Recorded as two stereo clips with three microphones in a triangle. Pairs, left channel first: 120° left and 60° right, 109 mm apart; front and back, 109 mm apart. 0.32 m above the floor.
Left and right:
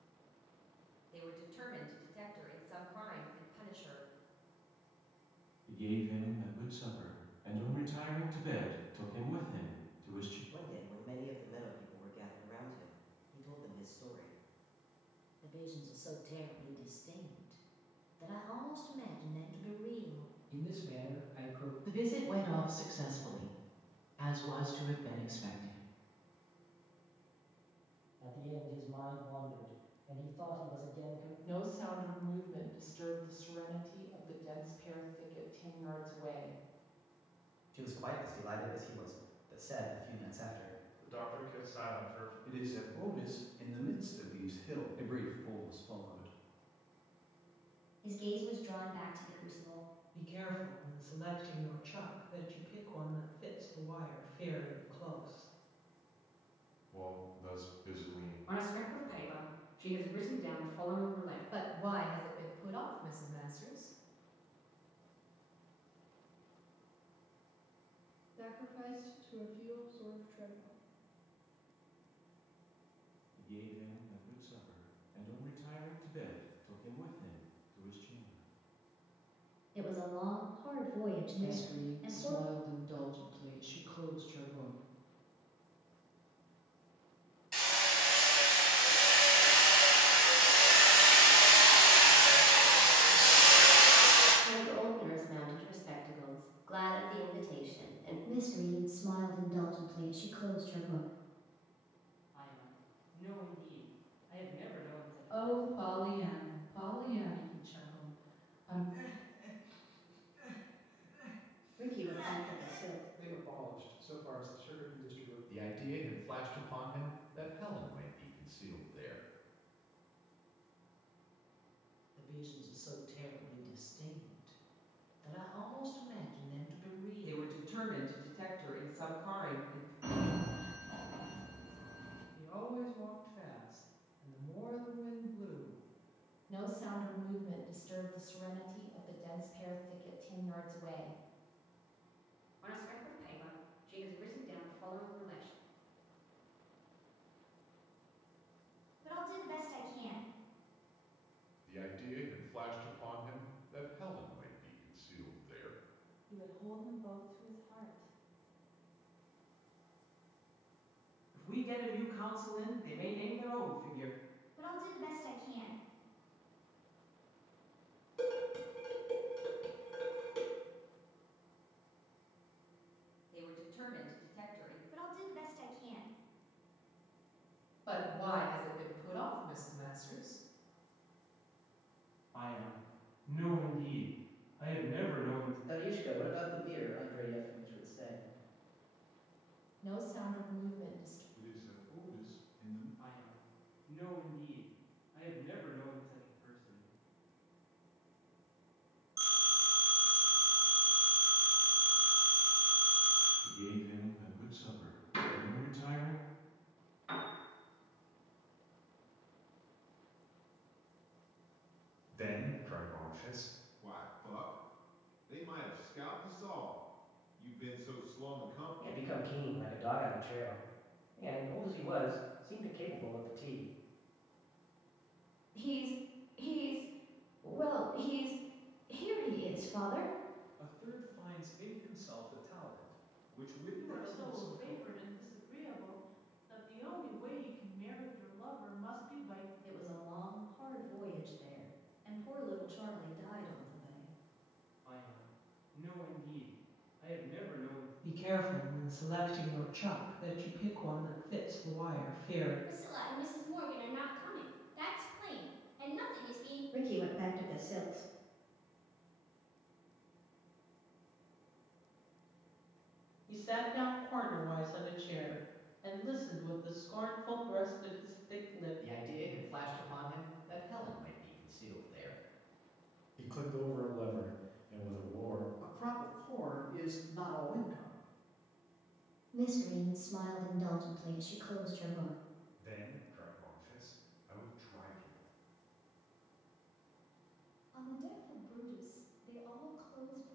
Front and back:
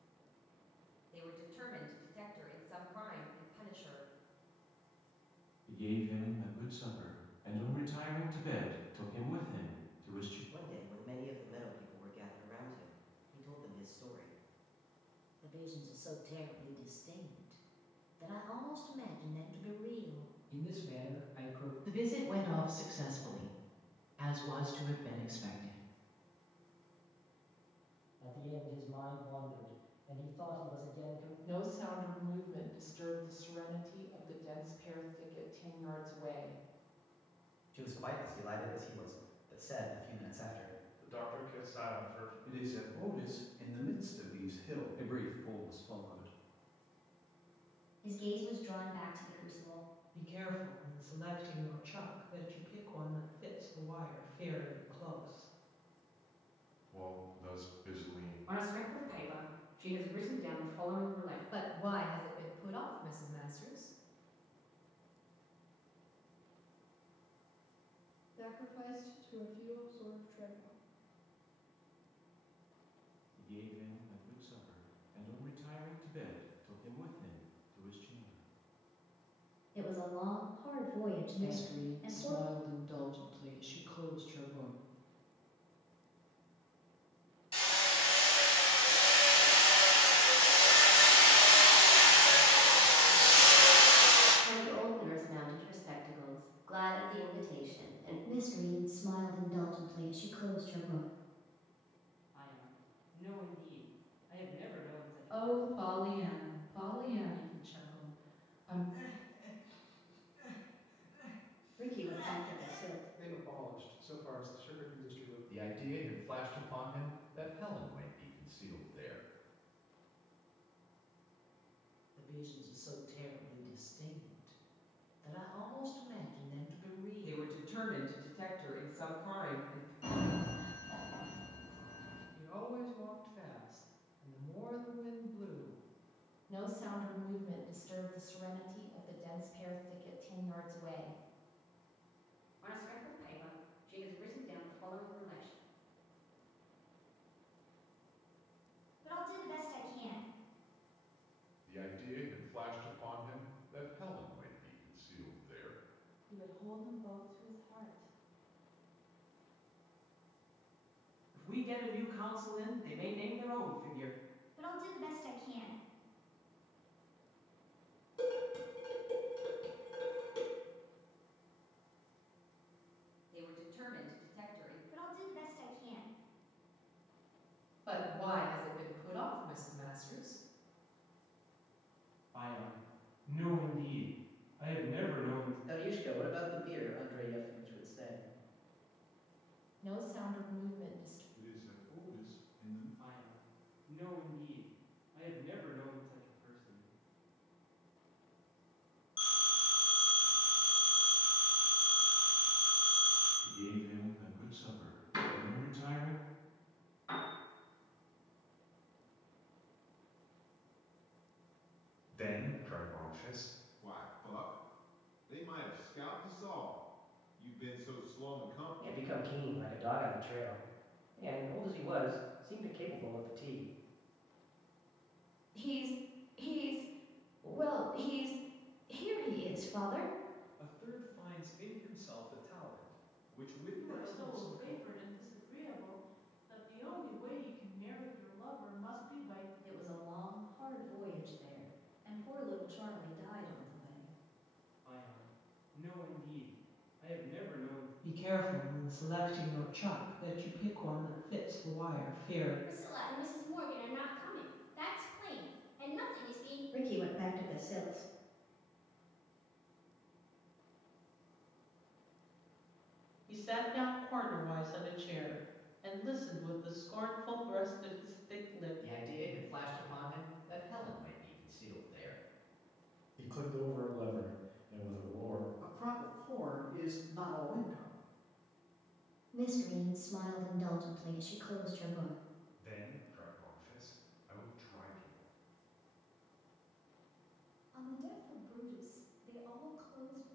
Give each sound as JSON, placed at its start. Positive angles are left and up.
{"t": 1.1, "sound": "a woman speaking", "azimuth_deg": -135, "distance_m": 0.9}
{"t": 5.7, "sound": "a man speaking", "azimuth_deg": -25, "distance_m": 2.0}
{"t": 10.5, "sound": "a man speaking", "azimuth_deg": 130, "distance_m": 0.9}
{"t": 15.4, "sound": "a woman speaking", "azimuth_deg": 155, "distance_m": 0.9}
{"t": 20.5, "sound": "a man speaking", "azimuth_deg": -15, "distance_m": 1.5}
{"t": 21.9, "sound": "a woman speaking", "azimuth_deg": 135, "distance_m": 1.1}
{"t": 28.2, "sound": "a man speaking", "azimuth_deg": -15, "distance_m": 1.9}
{"t": 31.4, "sound": "a woman speaking", "azimuth_deg": 50, "distance_m": 1.4}
{"t": 37.7, "sound": "a man speaking", "azimuth_deg": -45, "distance_m": 1.0}
{"t": 41.0, "sound": "a man speaking", "azimuth_deg": 55, "distance_m": 1.6}
{"t": 42.5, "sound": "a man speaking", "azimuth_deg": -165, "distance_m": 1.2}
{"t": 45.0, "sound": "a man speaking", "azimuth_deg": 5, "distance_m": 1.0}
{"t": 48.0, "sound": "a woman speaking", "azimuth_deg": -10, "distance_m": 1.9}
{"t": 50.1, "sound": "a woman speaking", "azimuth_deg": -165, "distance_m": 1.4}
{"t": 56.9, "sound": "a man speaking", "azimuth_deg": 100, "distance_m": 1.7}
{"t": 58.5, "sound": "a woman speaking", "azimuth_deg": 150, "distance_m": 1.5}
{"t": 61.5, "sound": "a woman speaking", "azimuth_deg": -30, "distance_m": 0.9}
{"t": 68.4, "sound": "a woman speaking", "azimuth_deg": 0, "distance_m": 0.9}
{"t": 73.4, "sound": "a man speaking", "azimuth_deg": 130, "distance_m": 1.0}
{"t": 79.8, "sound": "a woman speaking", "azimuth_deg": 5, "distance_m": 0.9}
{"t": 81.3, "sound": "a woman speaking", "azimuth_deg": -95, "distance_m": 1.2}
{"t": 87.5, "sound": "hammering", "azimuth_deg": 30, "distance_m": 1.8}
{"t": 94.4, "sound": "a woman speaking", "azimuth_deg": -160, "distance_m": 1.8}
{"t": 98.2, "sound": "a woman speaking", "azimuth_deg": -20, "distance_m": 1.2}
{"t": 102.3, "sound": "a man speaking", "azimuth_deg": 60, "distance_m": 1.5}
{"t": 105.3, "sound": "a woman speaking", "azimuth_deg": 90, "distance_m": 1.7}
{"t": 108.9, "sound": "crying", "azimuth_deg": 20, "distance_m": 0.9}
{"t": 111.8, "sound": "a woman speaking", "azimuth_deg": -25, "distance_m": 1.1}
{"t": 113.2, "sound": "a man speaking", "azimuth_deg": -65, "distance_m": 1.4}
{"t": 115.5, "sound": "a man speaking", "azimuth_deg": -135, "distance_m": 0.8}
{"t": 122.2, "sound": "a woman speaking", "azimuth_deg": 45, "distance_m": 1.1}
{"t": 127.2, "sound": "a woman speaking", "azimuth_deg": -20, "distance_m": 1.8}
{"t": 130.0, "sound": "a sliding door", "azimuth_deg": 5, "distance_m": 1.8}
{"t": 132.3, "sound": "a woman speaking", "azimuth_deg": 95, "distance_m": 1.0}
{"t": 136.5, "sound": "a woman speaking", "azimuth_deg": 50, "distance_m": 1.2}
{"t": 142.6, "sound": "a woman speaking", "azimuth_deg": 40, "distance_m": 1.6}
{"t": 149.0, "sound": "a woman speaking", "azimuth_deg": -20, "distance_m": 1.9}
{"t": 151.7, "sound": "a man speaking", "azimuth_deg": -145, "distance_m": 1.0}
{"t": 156.3, "sound": "a woman speaking", "azimuth_deg": 5, "distance_m": 1.9}
{"t": 161.3, "sound": "a woman speaking", "azimuth_deg": 165, "distance_m": 1.5}
{"t": 164.6, "sound": "a woman speaking", "azimuth_deg": 80, "distance_m": 1.2}
{"t": 168.2, "sound": "dishes clattering", "azimuth_deg": 35, "distance_m": 1.5}
{"t": 173.3, "sound": "a woman speaking", "azimuth_deg": 145, "distance_m": 1.7}
{"t": 174.9, "sound": "a woman speaking", "azimuth_deg": 35, "distance_m": 0.9}
{"t": 177.9, "sound": "a woman speaking", "azimuth_deg": 105, "distance_m": 1.8}
{"t": 182.3, "sound": "a man speaking", "azimuth_deg": 155, "distance_m": 2.0}
{"t": 185.7, "sound": "a man speaking", "azimuth_deg": 90, "distance_m": 1.3}
{"t": 189.8, "sound": "a woman speaking", "azimuth_deg": 125, "distance_m": 0.9}
{"t": 191.3, "sound": "a man speaking", "azimuth_deg": 35, "distance_m": 1.9}
{"t": 193.0, "sound": "a man speaking", "azimuth_deg": -165, "distance_m": 1.5}
{"t": 199.2, "sound": "a phone ringing", "azimuth_deg": -10, "distance_m": 0.8}
{"t": 203.4, "sound": "a man speaking", "azimuth_deg": 140, "distance_m": 2.0}
{"t": 205.1, "sound": "a door slam", "azimuth_deg": 135, "distance_m": 1.7}
{"t": 207.1, "sound": "a piano", "azimuth_deg": 15, "distance_m": 1.4}
{"t": 212.1, "sound": "a man speaking", "azimuth_deg": -65, "distance_m": 0.9}
{"t": 213.8, "sound": "a man speaking", "azimuth_deg": 0, "distance_m": 1.7}
{"t": 218.8, "sound": "a man speaking", "azimuth_deg": 170, "distance_m": 1.2}
{"t": 225.6, "sound": "a woman speaking", "azimuth_deg": 85, "distance_m": 0.9}
{"t": 230.6, "sound": "a man speaking", "azimuth_deg": -50, "distance_m": 1.2}
{"t": 233.8, "sound": "a woman speaking", "azimuth_deg": 40, "distance_m": 1.9}
{"t": 239.6, "sound": "a woman speaking", "azimuth_deg": -150, "distance_m": 1.7}
{"t": 244.8, "sound": "a man speaking", "azimuth_deg": -105, "distance_m": 1.6}
{"t": 248.0, "sound": "a woman speaking", "azimuth_deg": -10, "distance_m": 1.9}
{"t": 252.7, "sound": "a woman speaking", "azimuth_deg": -50, "distance_m": 1.3}
{"t": 256.7, "sound": "a woman speaking", "azimuth_deg": -35, "distance_m": 1.0}
{"t": 263.3, "sound": "a woman speaking", "azimuth_deg": 90, "distance_m": 1.2}
{"t": 268.8, "sound": "a man speaking", "azimuth_deg": 20, "distance_m": 1.4}
{"t": 273.2, "sound": "a man speaking", "azimuth_deg": -155, "distance_m": 1.1}
{"t": 275.6, "sound": "a man speaking", "azimuth_deg": 140, "distance_m": 1.7}
{"t": 279.3, "sound": "a woman speaking", "azimuth_deg": -50, "distance_m": 1.0}
{"t": 282.6, "sound": "a man speaking", "azimuth_deg": -75, "distance_m": 1.4}
{"t": 287.7, "sound": "a woman speaking", "azimuth_deg": 140, "distance_m": 1.1}